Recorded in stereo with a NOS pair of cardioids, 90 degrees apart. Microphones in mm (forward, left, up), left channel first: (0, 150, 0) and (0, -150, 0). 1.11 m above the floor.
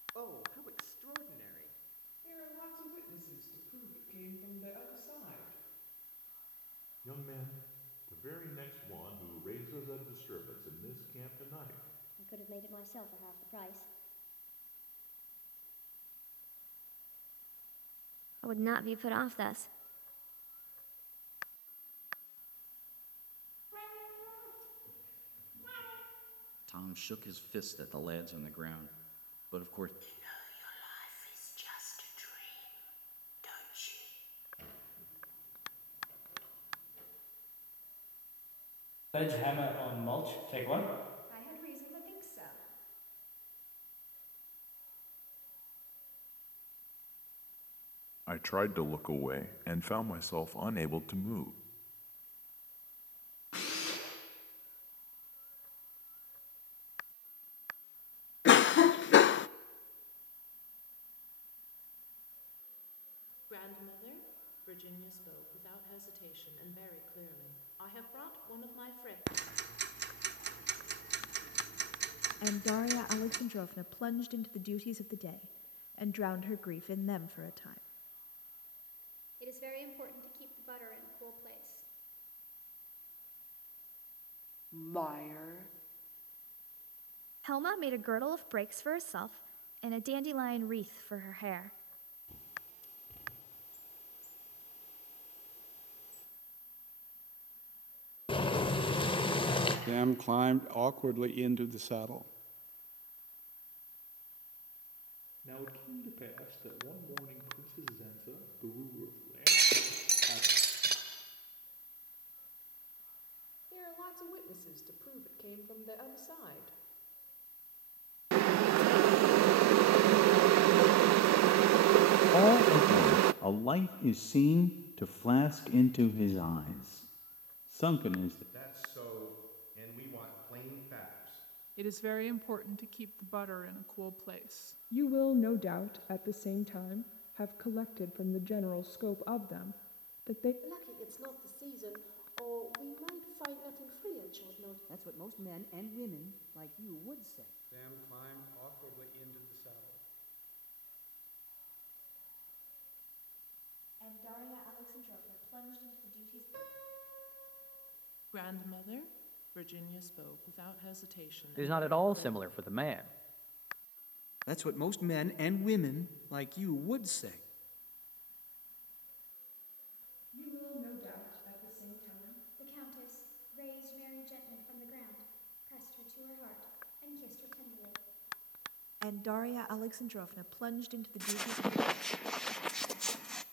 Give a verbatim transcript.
Oh, how extraordinary. There are lots of witnesses to prove it came from the other side. Young man, the very next one who raises a disturbance in this camp tonight. I could have made it myself for half the price. I would not be put off thus. Tom shook his fist at the lads on the ground, but of course... You know your life is just a dream, don't you? Sledgehammer on mulch, take one. I had reason to think so. I tried to look away and found myself unable to move. Grandmother, Virginia spoke without hesitation and very clearly. I have brought one of my friends. And Darya Alexandrovna plunged into the duties of the day and drowned her grief in them for a time. It is very important to keep the butter in a cool place. Meyer. Helma made a girdle of brakes for herself and a dandelion wreath for her hair. Sam climbed awkwardly into the saddle. Now it came to pass that one morning Princess Zenza, the ruler of the land, asked, there are lots of witnesses to prove it came from the other side. All at once, a light is seen to flash into his eyes. Sunken is the... That's so, and we want plain facts. It is very important to keep the butter in a cool place. You will, no doubt, at the same time, have collected from the general scope of them that they... Lucky it's not the season, or we might find nothing free at short notice. That's what most men and women like you would say. Sam climbed awkwardly into the saddle. And Darya Alexandrovna plunged into the duties... Grandmother, Virginia spoke without hesitation. It is not at all similar for the man. That's what most men and women like you would say. You will, no doubt, at the same time. The Countess raised Mary gently from the ground, pressed her to her heart, and kissed her tenderly. And Darya Alexandrovna plunged into the duties of...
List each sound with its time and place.
0.1 s a man speaking: 45° right, 3 m
2.2 s a woman speaking: 30° left, 7.5 m
7.0 s a man speaking: 10° left, 4.5 m
12.2 s a woman speaking: 20° left, 3 m
18.4 s a woman speaking: 50° right, 0.6 m
23.7 s a cat meowing: 55° right, 9 m
26.7 s a man speaking: 60° right, 1.4 m
30.0 s whispering: 45° left, 1.6 m
34.6 s a sliding door: 25° right, 7.5 m
39.1 s hammering: 20° left, 7 m
41.3 s a woman speaking: 65° right, 6.5 m
48.3 s a man speaking: 10° left, 1.1 m
53.5 s a drill: 50° left, 8.5 m
58.5 s a cough: 40° left, 0.5 m
63.5 s a woman speaking: 45° left, 4 m
69.3 s ticking: 40° right, 1.4 m
72.4 s a woman speaking: 55° left, 0.8 m
79.4 s a woman speaking: 30° right, 3.5 m
84.7 s a woman speaking: 5° left, 2.5 m
87.4 s a woman speaking: 45° right, 0.6 m
92.3 s a bird: 25° left, 4 m
98.3 s boiling: 15° left, 2.5 m
99.9 s a man speaking: 25° right, 0.7 m
105.4 s a man speaking: 25° right, 3.5 m
109.5 s breaking glass: 35° right, 2.5 m
113.7 s a woman speaking: 15° left, 4 m
118.3 s boiling: 65° right, 0.5 m
122.3 s a man speaking: 20° left, 0.9 m
128.5 s a man speaking: 45° right, 4.5 m
131.8 s a woman speaking: 55° right, 0.9 m
134.9 s a woman speaking: 35° left, 0.9 m
140.6 s a woman speaking: 15° right, 4.5 m
144.9 s a man speaking: 10° right, 1.2 m
147.7 s a man speaking: 40° right, 4.5 m
154.0 s a woman speaking: 20° right, 8.5 m
156.5 s a piano: 55° right, 5.5 m
158.3 s a woman speaking: 50° left, 1.7 m
161.6 s a man speaking: 5° right, 0.8 m
164.5 s a man speaking: 40° left, 1.0 m
170.3 s a woman speaking: 45° left, 5.5 m
172.6 s a woman speaking: 35° left, 5.5 m
179.0 s a woman speaking: 60° right, 1.3 m
181.2 s a squeak: straight ahead, 0.7 m